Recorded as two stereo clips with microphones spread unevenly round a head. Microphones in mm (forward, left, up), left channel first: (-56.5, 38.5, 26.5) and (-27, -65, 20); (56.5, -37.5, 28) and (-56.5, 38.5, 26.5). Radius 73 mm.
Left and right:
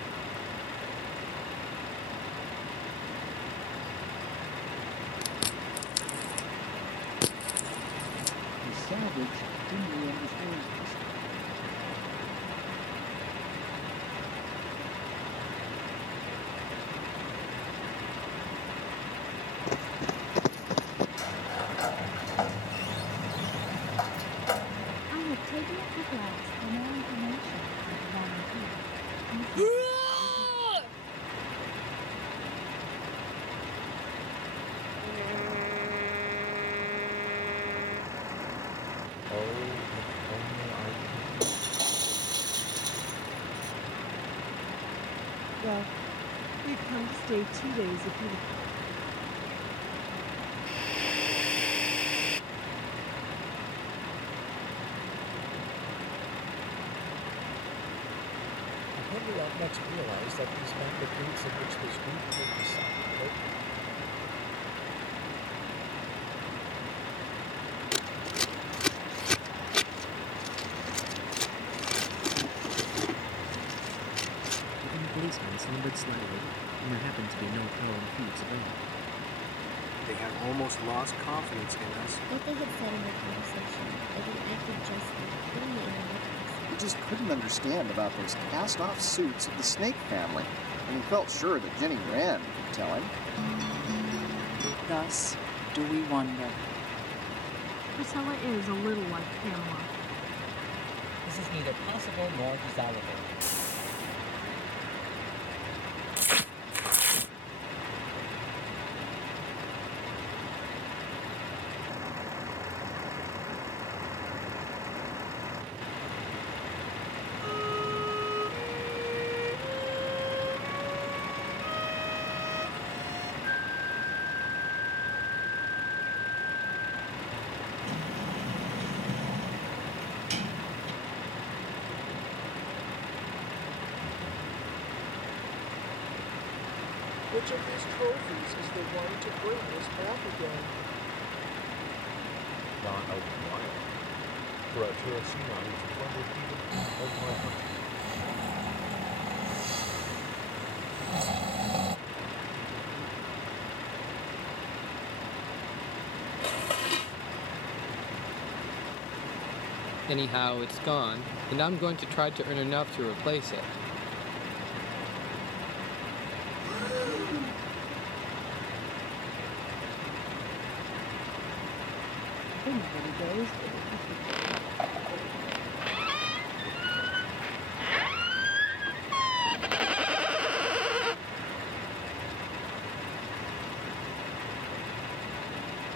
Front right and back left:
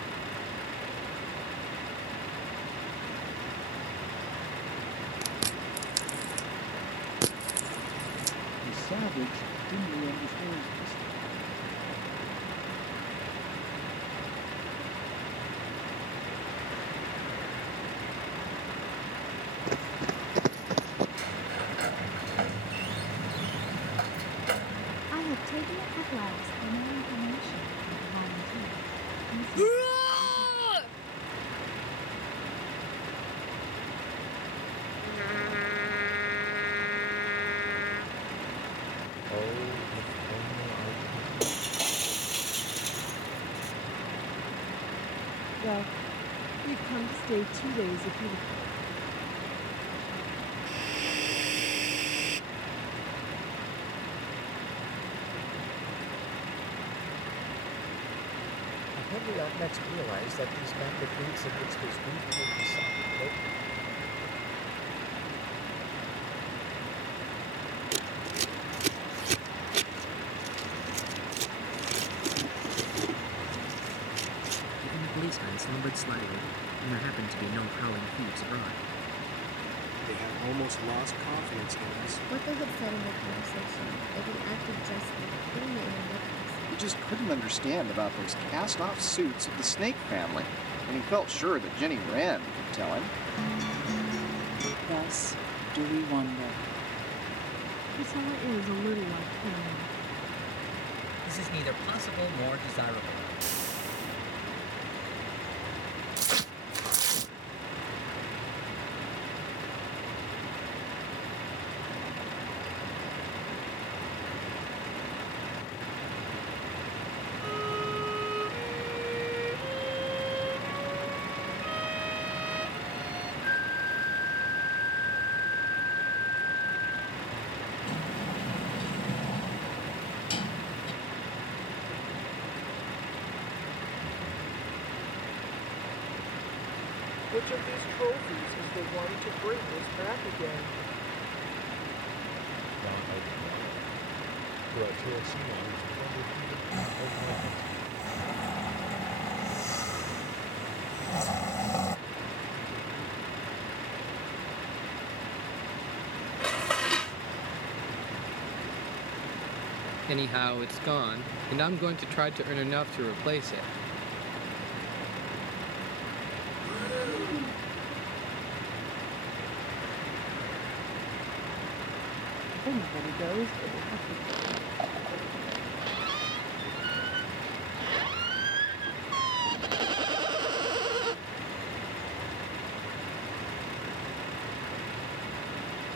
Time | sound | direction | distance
5.2 | chewing | 90° left | ?
8.7 | a man speaking | 80° right | ?
19.7 | running footsteps | 120° left | ?
21.2 | a sliding door | 160° left | ?
25.1 | a woman speaking | 35° left | ?
26.6 | a woman speaking | 30° right | ?
29.6 | a shout | 55° right | ?
35.0 | a trumpet | 25° right | ?
39.3 | a man speaking | 20° left | ?
41.4 | breaking glass | 125° right | ?
45.6 | a woman speaking | 85° right | ?
50.7 | a hair dryer | 175° right | ?
58.9 | a man speaking | 100° right | ?
62.3 | a bell | 60° left | ?
67.9 | scissors | 175° right | ?
74.8 | a man speaking | 45° right | ?
80.1 | a man speaking | 175° left | ?
82.3 | a woman speaking | 105° right | ?
86.7 | a man speaking | 130° right | ?
93.4 | a guitar | 125° right | ?
94.8 | a woman speaking | 165° right | ?
98.0 | a woman speaking | 170° right | ?
101.3 | a man speaking | 25° right | ?
103.4 | frying | 175° left | ?
106.2 | tearing paper | 150° right | ?
117.4 | a violin | 135° right | ?
123.4 | a flute | 35° left | ?
127.8 | a sliding door | 90° right | ?
134.0 | a thud | 155° left | ?
137.3 | a woman speaking | 110° right | ?
142.8 | a man speaking | 170° left | ?
146.7 | snoring | 105° right | ?
156.4 | dishes clattering | 50° left | ?
160.1 | a man speaking | 145° left | ?
166.6 | breathing | 140° right | ?
172.5 | a woman speaking | 70° left | ?
174.3 | a squeak | 155° right | ?